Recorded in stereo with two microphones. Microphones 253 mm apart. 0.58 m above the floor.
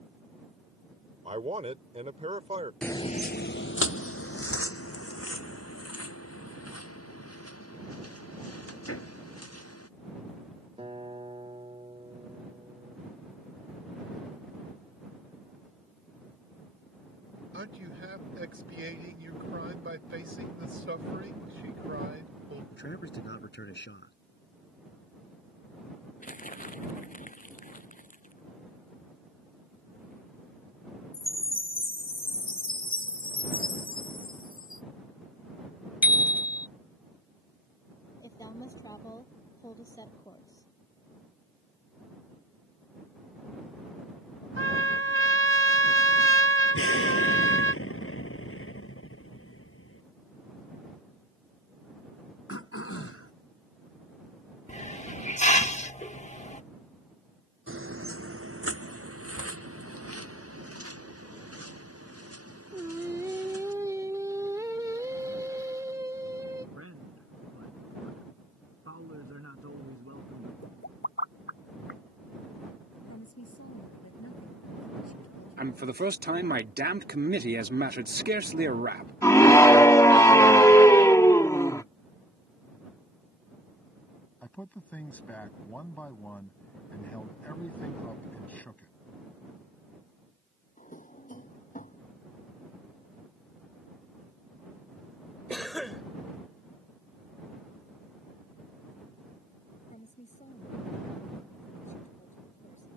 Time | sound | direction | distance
1.2 | a man speaking | 25° right (ahead or behind) | ?
2.8 | footsteps | 5° left (ahead or behind) | ?
8.9 | hammering | 80° left | ?
10.8 | a guitar | 25° right (ahead or behind) | ?
17.5 | a man speaking | 55° right (ahead or behind) | ?
22.7 | a man speaking | 50° left (ahead or behind) | ?
26.2 | crumpling | 35° left (ahead or behind) | ?
31.1 | a chime | 60° left (ahead or behind) | ?
36.0 | a bicycle bell | 10° right (ahead or behind) | ?
38.2 | a woman speaking | 15° left (ahead or behind) | ?
44.6 | a trumpet | 60° right (ahead or behind) | ?
46.7 | an explosion | 60° left (ahead or behind) | ?
52.5 | throat clearing | 70° left (ahead or behind) | ?
54.7 | a hiss | 30° left (ahead or behind) | ?
57.7 | footsteps | 60° right (ahead or behind) | ?
62.7 | singing | 15° right (ahead or behind) | ?
66.8 | a man speaking | 80° right | ?
70.6 | a pop | 50° left (ahead or behind) | ?
73.1 | a woman speaking | 80° left | ?
75.6 | a man speaking | 40° right (ahead or behind) | ?
79.2 | a scream | 15° left (ahead or behind) | ?
84.4 | a man speaking | 5° left (ahead or behind) | ?
90.8 | a drawer | 35° left (ahead or behind) | ?
95.5 | a cough | centre (ahead or behind) | ?
99.9 | a woman speaking | 30° left (ahead or behind) | ?